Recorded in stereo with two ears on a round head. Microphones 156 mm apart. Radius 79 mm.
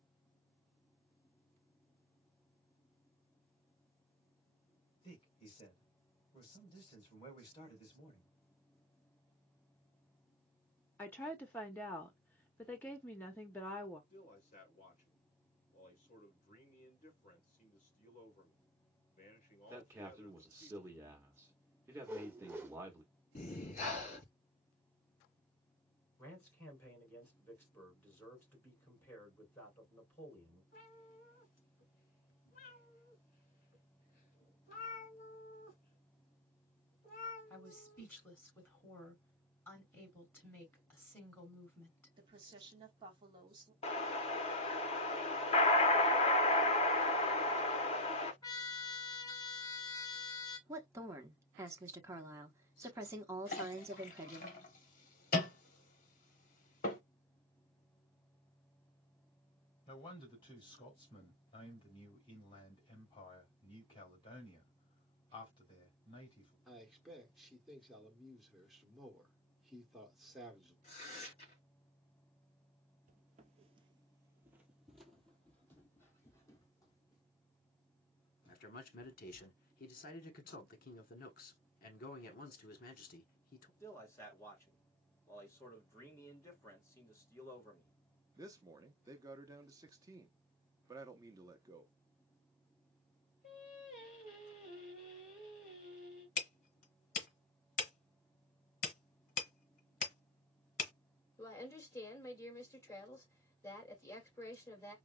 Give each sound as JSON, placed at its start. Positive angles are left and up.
{"t": 5.0, "sound": "a man speaking", "side_deg": 30, "distance_m": 3.0}
{"t": 11.0, "sound": "a woman speaking", "side_deg": 10, "distance_m": 0.6}
{"t": 14.1, "sound": "a man speaking", "side_deg": 45, "distance_m": 2.0}
{"t": 19.7, "sound": "a man speaking", "side_deg": -15, "distance_m": 1.2}
{"t": 22.0, "sound": "a whoosh", "side_deg": -15, "distance_m": 0.6}
{"t": 23.4, "sound": "breathing", "side_deg": 45, "distance_m": 3.0}
{"t": 26.2, "sound": "a man speaking", "side_deg": 15, "distance_m": 3.0}
{"t": 30.7, "sound": "a cat meowing", "side_deg": 50, "distance_m": 1.8}
{"t": 37.5, "sound": "a woman speaking", "side_deg": 15, "distance_m": 2.5}
{"t": 42.2, "sound": "a woman speaking", "side_deg": -30, "distance_m": 1.3}
{"t": 43.8, "sound": "an explosion", "side_deg": 35, "distance_m": 0.7}
{"t": 48.4, "sound": "a trumpet", "side_deg": 20, "distance_m": 0.8}
{"t": 50.7, "sound": "a woman speaking", "side_deg": -15, "distance_m": 0.9}
{"t": 53.5, "sound": "a clink", "side_deg": 50, "distance_m": 1.0}
{"t": 59.9, "sound": "a man speaking", "side_deg": 30, "distance_m": 2.5}
{"t": 66.7, "sound": "a man speaking", "side_deg": 0, "distance_m": 1.2}
{"t": 70.8, "sound": "tearing paper", "side_deg": 40, "distance_m": 3.0}
{"t": 73.1, "sound": "footsteps", "side_deg": -50, "distance_m": 0.9}
{"t": 78.5, "sound": "a man speaking", "side_deg": 55, "distance_m": 1.1}
{"t": 83.8, "sound": "a man speaking", "side_deg": 15, "distance_m": 1.0}
{"t": 88.4, "sound": "a man speaking", "side_deg": -20, "distance_m": 0.6}
{"t": 93.4, "sound": "singing", "side_deg": 45, "distance_m": 2.5}
{"t": 96.4, "sound": "hammering", "side_deg": 50, "distance_m": 1.2}
{"t": 101.4, "sound": "a woman speaking", "side_deg": 20, "distance_m": 1.9}